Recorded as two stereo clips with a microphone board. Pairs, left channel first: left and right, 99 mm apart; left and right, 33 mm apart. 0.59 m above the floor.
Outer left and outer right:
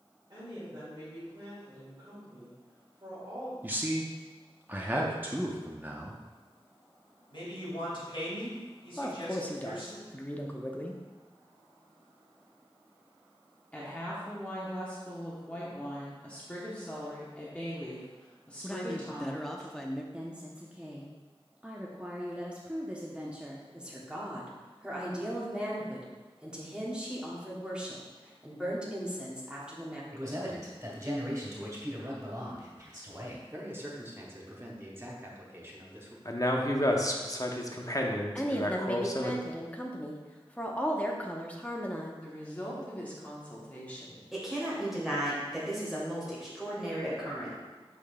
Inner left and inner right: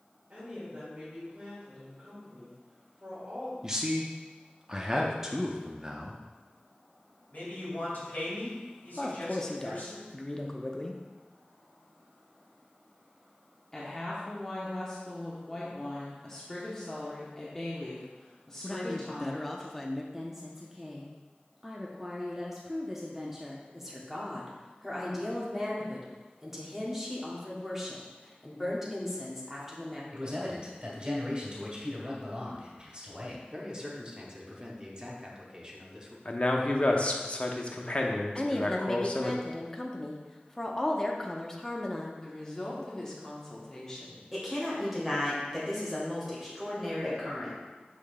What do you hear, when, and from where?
0.3 s a woman speaking: 45° right (ahead or behind), 2 m
3.6 s a man speaking: 20° right (ahead or behind), 0.6 m
7.3 s a man speaking: 55° left (ahead or behind), 2.5 m
9.0 s a man speaking: 15° left (ahead or behind), 0.6 m
13.7 s a woman speaking: 15° left (ahead or behind), 1.0 m
18.6 s a man speaking: 5° left (ahead or behind), 0.6 m
20.1 s a woman speaking: 10° right (ahead or behind), 0.7 m
23.7 s a woman speaking: 10° right (ahead or behind), 1.4 m
30.1 s a man speaking: 35° right (ahead or behind), 1.8 m
33.5 s a man speaking: 25° right (ahead or behind), 1.2 m
36.2 s a man speaking: 35° left (ahead or behind), 0.7 m
38.4 s a woman speaking: 15° left (ahead or behind), 0.7 m
42.2 s a woman speaking: 15° left (ahead or behind), 1.4 m
44.3 s a woman speaking: centre (ahead or behind), 2 m